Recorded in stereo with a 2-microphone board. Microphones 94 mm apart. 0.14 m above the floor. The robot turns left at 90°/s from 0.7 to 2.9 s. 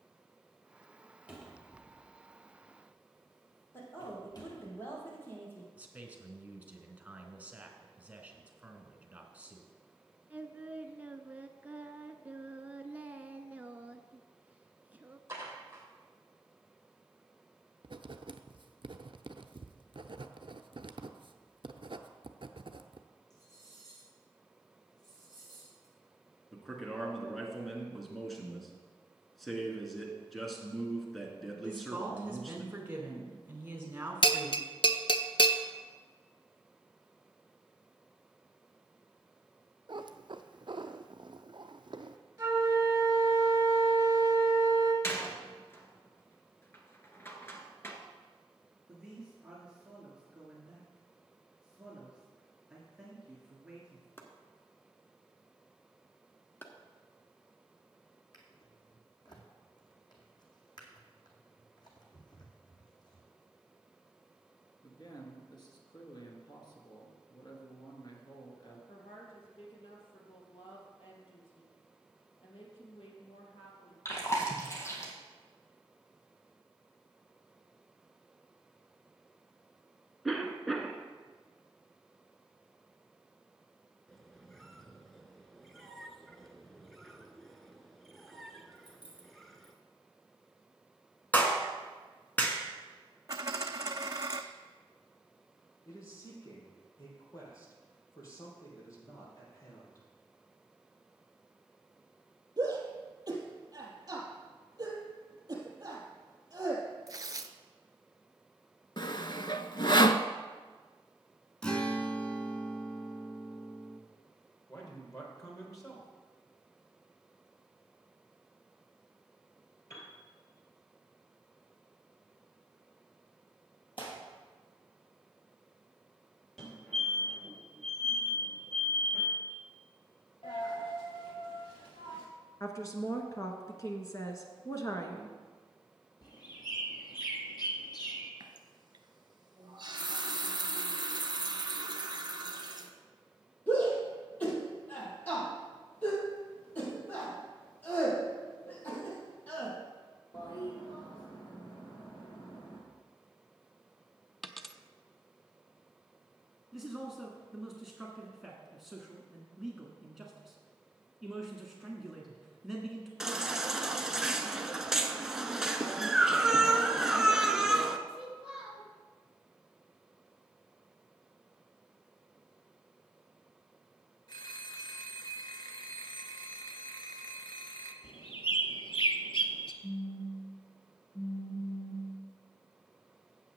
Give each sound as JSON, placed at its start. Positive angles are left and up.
{"t": 1.3, "sound": "a cupboard door", "side_deg": -15, "distance_m": 2.5}
{"t": 3.7, "sound": "a woman speaking", "side_deg": 25, "distance_m": 4.0}
{"t": 5.8, "sound": "a man speaking", "side_deg": -15, "distance_m": 1.2}
{"t": 10.3, "sound": "singing", "side_deg": -15, "distance_m": 0.6}
{"t": 15.3, "sound": "dishes clattering", "side_deg": -30, "distance_m": 3.0}
{"t": 17.8, "sound": "writing", "side_deg": -65, "distance_m": 0.6}
{"t": 23.3, "sound": "cutlery clinking", "side_deg": 40, "distance_m": 5.5}
{"t": 26.5, "sound": "a man speaking", "side_deg": 0, "distance_m": 1.9}
{"t": 31.6, "sound": "a woman speaking", "side_deg": -20, "distance_m": 1.4}
{"t": 34.2, "sound": "a bell", "side_deg": 65, "distance_m": 0.5}
{"t": 39.9, "sound": "a cat meowing", "side_deg": -55, "distance_m": 0.7}
{"t": 42.4, "sound": "a flute", "side_deg": -30, "distance_m": 2.0}
{"t": 45.0, "sound": "a door slam", "side_deg": 25, "distance_m": 1.4}
{"t": 48.9, "sound": "a man speaking", "side_deg": -10, "distance_m": 2.5}
{"t": 54.2, "sound": "chopping", "side_deg": 20, "distance_m": 1.2}
{"t": 58.3, "sound": "a drawer", "side_deg": 45, "distance_m": 1.9}
{"t": 64.8, "sound": "a man speaking", "side_deg": 50, "distance_m": 2.0}
{"t": 68.9, "sound": "a woman speaking", "side_deg": 65, "distance_m": 3.5}
{"t": 74.0, "sound": "chewing", "side_deg": 30, "distance_m": 2.0}
{"t": 80.2, "sound": "a cough", "side_deg": 0, "distance_m": 1.2}
{"t": 84.1, "sound": "a squeak", "side_deg": 0, "distance_m": 1.0}
{"t": 88.8, "sound": "keys jangling", "side_deg": 55, "distance_m": 2.5}
{"t": 91.3, "sound": "a clap", "side_deg": 20, "distance_m": 1.4}
{"t": 93.3, "sound": "a dropped coin", "side_deg": -40, "distance_m": 0.8}
{"t": 95.8, "sound": "a man speaking", "side_deg": 35, "distance_m": 3.5}
{"t": 102.6, "sound": "a shout", "side_deg": -40, "distance_m": 4.5}
{"t": 107.1, "sound": "tearing paper", "side_deg": -40, "distance_m": 0.6}
{"t": 109.0, "sound": "sawing", "side_deg": 50, "distance_m": 0.5}
{"t": 111.6, "sound": "a guitar", "side_deg": 10, "distance_m": 0.9}
{"t": 114.7, "sound": "a man speaking", "side_deg": 35, "distance_m": 3.5}
{"t": 119.9, "sound": "a piano", "side_deg": 30, "distance_m": 2.5}
{"t": 124.0, "sound": "tearing paper", "side_deg": 65, "distance_m": 3.0}
{"t": 126.6, "sound": "a fire alarm", "side_deg": 5, "distance_m": 5.0}
{"t": 130.4, "sound": "a dropped coin", "side_deg": 65, "distance_m": 3.5}
{"t": 132.6, "sound": "a woman speaking", "side_deg": 35, "distance_m": 1.3}
{"t": 136.2, "sound": "a bird", "side_deg": 45, "distance_m": 1.2}
{"t": 138.4, "sound": "a running tap", "side_deg": -50, "distance_m": 1.1}
{"t": 143.7, "sound": "a shout", "side_deg": 15, "distance_m": 4.0}
{"t": 150.3, "sound": "a toilet flushing", "side_deg": 60, "distance_m": 3.0}
{"t": 154.4, "sound": "a dropped coin", "side_deg": 0, "distance_m": 0.5}
{"t": 156.7, "sound": "a man speaking", "side_deg": -5, "distance_m": 1.5}
{"t": 163.2, "sound": "a baby crying", "side_deg": -5, "distance_m": 0.8}
{"t": 168.1, "sound": "a child speaking", "side_deg": -5, "distance_m": 3.5}
{"t": 174.3, "sound": "a phone ringing", "side_deg": 50, "distance_m": 0.9}
{"t": 178.0, "sound": "a bird", "side_deg": 65, "distance_m": 0.8}
{"t": 179.8, "sound": "a phone buzzing", "side_deg": 50, "distance_m": 2.5}